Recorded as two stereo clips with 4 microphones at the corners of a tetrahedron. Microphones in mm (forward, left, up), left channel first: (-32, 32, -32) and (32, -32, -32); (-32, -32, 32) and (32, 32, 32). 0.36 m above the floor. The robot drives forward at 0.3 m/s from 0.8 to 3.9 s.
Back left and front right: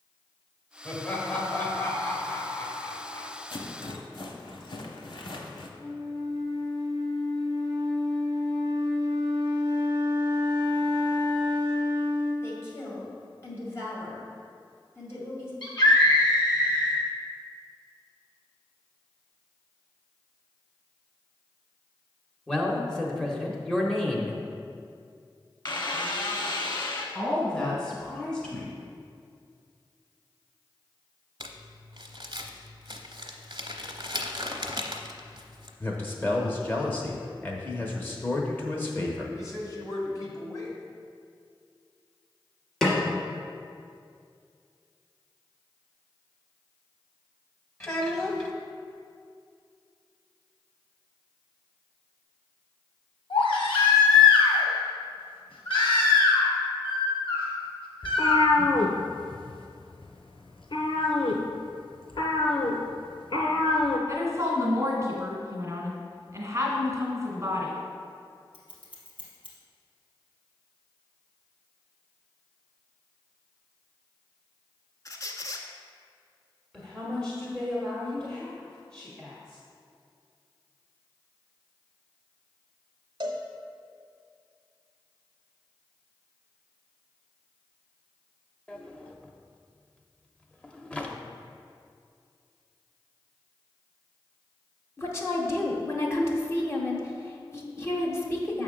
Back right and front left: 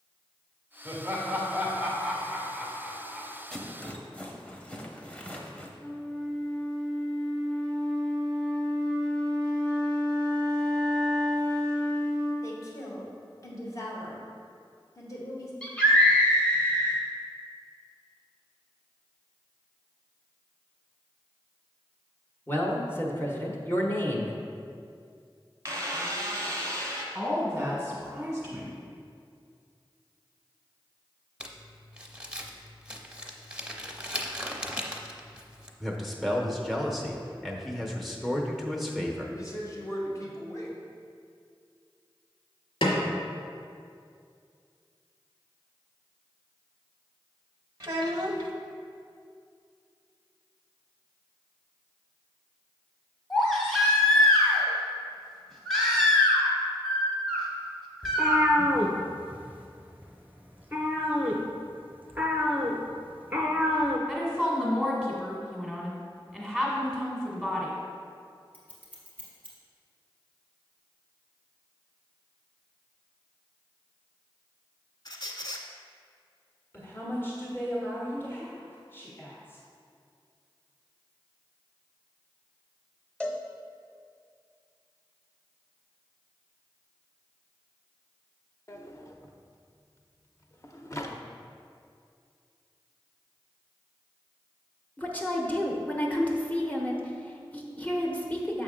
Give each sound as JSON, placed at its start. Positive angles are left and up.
{"t": 0.8, "sound": "laughter", "azimuth_deg": 70, "distance_m": 1.5}
{"t": 3.5, "sound": "a rattle", "azimuth_deg": 145, "distance_m": 0.7}
{"t": 5.8, "sound": "a flute", "azimuth_deg": 145, "distance_m": 1.5}
{"t": 12.4, "sound": "a woman speaking", "azimuth_deg": -175, "distance_m": 1.9}
{"t": 15.6, "sound": "a scream", "azimuth_deg": 150, "distance_m": 1.9}
{"t": 22.5, "sound": "a man speaking", "azimuth_deg": -150, "distance_m": 0.9}
{"t": 25.6, "sound": "a squeak", "azimuth_deg": 100, "distance_m": 1.2}
{"t": 27.1, "sound": "a woman speaking", "azimuth_deg": 90, "distance_m": 1.5}
{"t": 31.4, "sound": "crumpling", "azimuth_deg": -30, "distance_m": 0.6}
{"t": 35.8, "sound": "a man speaking", "azimuth_deg": 135, "distance_m": 0.9}
{"t": 39.4, "sound": "a man speaking", "azimuth_deg": 180, "distance_m": 1.5}
{"t": 42.8, "sound": "a snare drum", "azimuth_deg": -140, "distance_m": 1.3}
{"t": 47.8, "sound": "a child speaking", "azimuth_deg": 80, "distance_m": 0.7}
{"t": 53.3, "sound": "a baby crying", "azimuth_deg": 140, "distance_m": 1.5}
{"t": 58.0, "sound": "a cat meowing", "azimuth_deg": 115, "distance_m": 0.8}
{"t": 64.1, "sound": "a woman speaking", "azimuth_deg": -55, "distance_m": 1.7}
{"t": 68.5, "sound": "scissors", "azimuth_deg": 155, "distance_m": 2.0}
{"t": 75.0, "sound": "a squeak", "azimuth_deg": -175, "distance_m": 0.6}
{"t": 76.7, "sound": "a woman speaking", "azimuth_deg": -160, "distance_m": 1.5}
{"t": 83.2, "sound": "a cowbell", "azimuth_deg": -60, "distance_m": 1.0}
{"t": 88.7, "sound": "a drawer", "azimuth_deg": -160, "distance_m": 0.5}
{"t": 95.0, "sound": "a woman speaking", "azimuth_deg": 165, "distance_m": 1.0}